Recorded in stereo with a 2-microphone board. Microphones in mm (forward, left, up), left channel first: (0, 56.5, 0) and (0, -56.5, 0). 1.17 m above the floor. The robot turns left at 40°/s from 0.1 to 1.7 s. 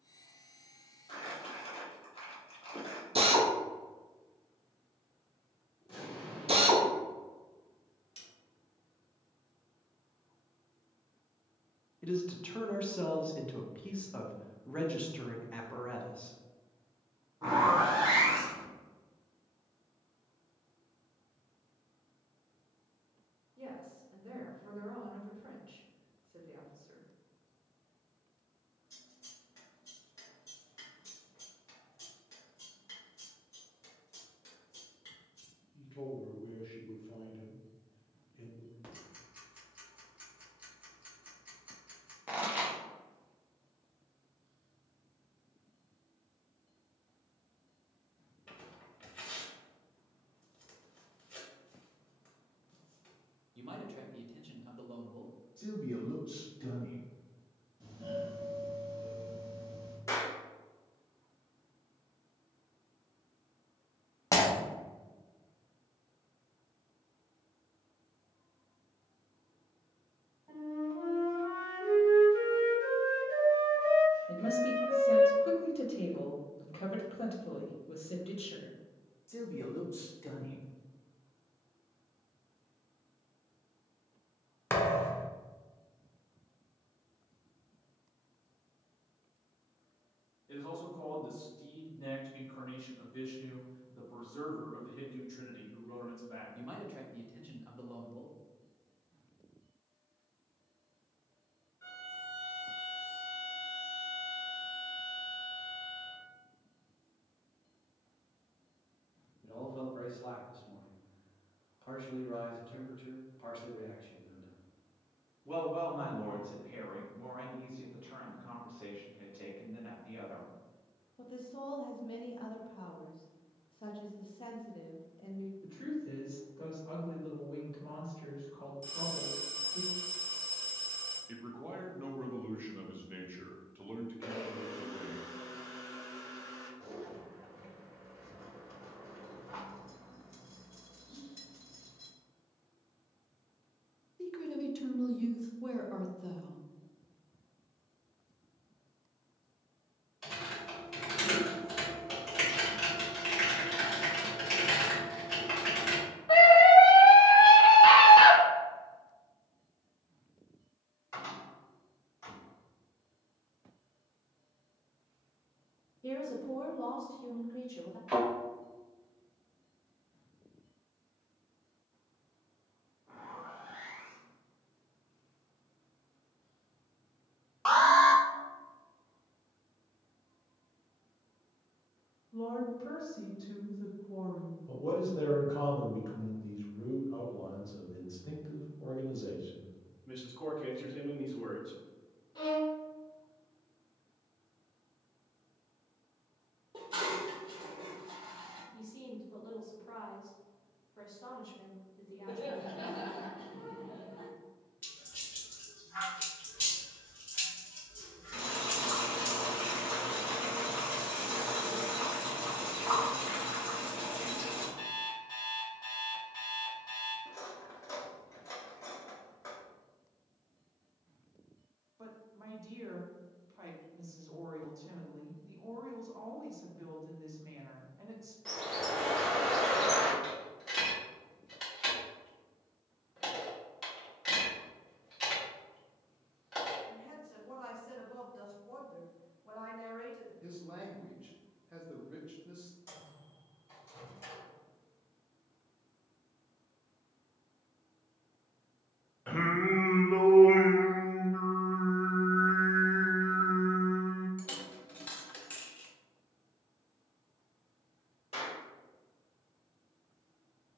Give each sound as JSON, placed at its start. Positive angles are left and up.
{"t": 1.1, "sound": "crumpling", "side_deg": 60, "distance_m": 0.9}
{"t": 3.1, "sound": "a drill", "side_deg": -65, "distance_m": 0.5}
{"t": 5.8, "sound": "an explosion", "side_deg": 55, "distance_m": 1.3}
{"t": 8.2, "sound": "a snare drum", "side_deg": 75, "distance_m": 0.9}
{"t": 12.0, "sound": "a man speaking", "side_deg": 10, "distance_m": 0.5}
{"t": 17.4, "sound": "a zipper", "side_deg": -35, "distance_m": 1.6}
{"t": 23.6, "sound": "a woman speaking", "side_deg": -50, "distance_m": 0.8}
{"t": 28.9, "sound": "scissors", "side_deg": 30, "distance_m": 1.4}
{"t": 35.7, "sound": "a man speaking", "side_deg": 55, "distance_m": 0.8}
{"t": 38.8, "sound": "ticking", "side_deg": -15, "distance_m": 0.7}
{"t": 42.3, "sound": "a pop", "side_deg": -15, "distance_m": 0.8}
{"t": 48.5, "sound": "tearing paper", "side_deg": 10, "distance_m": 1.0}
{"t": 53.5, "sound": "a man speaking", "side_deg": -75, "distance_m": 0.6}
{"t": 55.6, "sound": "a man speaking", "side_deg": 45, "distance_m": 1.6}
{"t": 57.8, "sound": "a doorbell", "side_deg": -40, "distance_m": 1.9}
{"t": 60.1, "sound": "a clap", "side_deg": 30, "distance_m": 1.0}
{"t": 64.3, "sound": "breaking glass", "side_deg": 30, "distance_m": 0.6}
{"t": 70.5, "sound": "a flute", "side_deg": -30, "distance_m": 1.9}
{"t": 74.3, "sound": "a woman speaking", "side_deg": 70, "distance_m": 0.7}
{"t": 79.3, "sound": "a man speaking", "side_deg": 25, "distance_m": 1.0}
{"t": 84.7, "sound": "a thud", "side_deg": 25, "distance_m": 0.5}
{"t": 90.5, "sound": "a man speaking", "side_deg": 35, "distance_m": 1.2}
{"t": 96.5, "sound": "a man speaking", "side_deg": -15, "distance_m": 0.6}
{"t": 101.8, "sound": "a violin", "side_deg": 25, "distance_m": 0.6}
{"t": 109.4, "sound": "a man speaking", "side_deg": 55, "distance_m": 1.1}
{"t": 115.5, "sound": "a woman speaking", "side_deg": -20, "distance_m": 1.0}
{"t": 121.2, "sound": "a woman speaking", "side_deg": 50, "distance_m": 0.6}
{"t": 125.6, "sound": "a woman speaking", "side_deg": 45, "distance_m": 1.5}
{"t": 128.8, "sound": "a bell", "side_deg": 10, "distance_m": 0.8}
{"t": 131.3, "sound": "a man speaking", "side_deg": -20, "distance_m": 0.5}
{"t": 134.2, "sound": "a blender", "side_deg": 30, "distance_m": 0.5}
{"t": 136.8, "sound": "a zipper", "side_deg": -25, "distance_m": 0.9}
{"t": 141.1, "sound": "whispering", "side_deg": 50, "distance_m": 1.0}
{"t": 144.2, "sound": "a woman speaking", "side_deg": -5, "distance_m": 0.5}
{"t": 150.2, "sound": "typing on a keyboard", "side_deg": 0, "distance_m": 1.7}
{"t": 156.3, "sound": "a scream", "side_deg": 50, "distance_m": 0.6}
{"t": 161.1, "sound": "a cupboard door", "side_deg": 25, "distance_m": 1.9}
{"t": 166.0, "sound": "a woman speaking", "side_deg": 30, "distance_m": 1.1}
{"t": 168.1, "sound": "a thud", "side_deg": -10, "distance_m": 1.2}
{"t": 173.1, "sound": "a zipper", "side_deg": -15, "distance_m": 0.8}
{"t": 177.7, "sound": "an alarm", "side_deg": 5, "distance_m": 0.7}
{"t": 182.3, "sound": "a woman speaking", "side_deg": 40, "distance_m": 0.6}
{"t": 184.7, "sound": "a man speaking", "side_deg": 35, "distance_m": 0.9}
{"t": 190.1, "sound": "a man speaking", "side_deg": 0, "distance_m": 0.7}
{"t": 192.3, "sound": "a violin", "side_deg": 45, "distance_m": 0.6}
{"t": 196.7, "sound": "dishes clattering", "side_deg": -50, "distance_m": 0.6}
{"t": 198.7, "sound": "a woman speaking", "side_deg": 40, "distance_m": 1.1}
{"t": 202.3, "sound": "laughter", "side_deg": 55, "distance_m": 0.8}
{"t": 204.8, "sound": "a rattle", "side_deg": 15, "distance_m": 1.8}
{"t": 208.3, "sound": "boiling", "side_deg": -15, "distance_m": 1.5}
{"t": 214.8, "sound": "an alarm clock", "side_deg": 35, "distance_m": 1.7}
{"t": 217.2, "sound": "cutlery clinking", "side_deg": 30, "distance_m": 0.6}
{"t": 222.0, "sound": "a woman speaking", "side_deg": -35, "distance_m": 0.6}
{"t": 228.4, "sound": "a bird", "side_deg": 5, "distance_m": 0.8}
{"t": 230.2, "sound": "a dropped coin", "side_deg": 0, "distance_m": 1.3}
{"t": 236.9, "sound": "a woman speaking", "side_deg": 0, "distance_m": 1.7}
{"t": 240.4, "sound": "a man speaking", "side_deg": -15, "distance_m": 0.5}
{"t": 242.9, "sound": "a microwave", "side_deg": 25, "distance_m": 1.9}
{"t": 249.3, "sound": "singing", "side_deg": 15, "distance_m": 0.5}
{"t": 254.4, "sound": "a dropped coin", "side_deg": 15, "distance_m": 0.6}
{"t": 258.3, "sound": "a clap", "side_deg": 80, "distance_m": 1.4}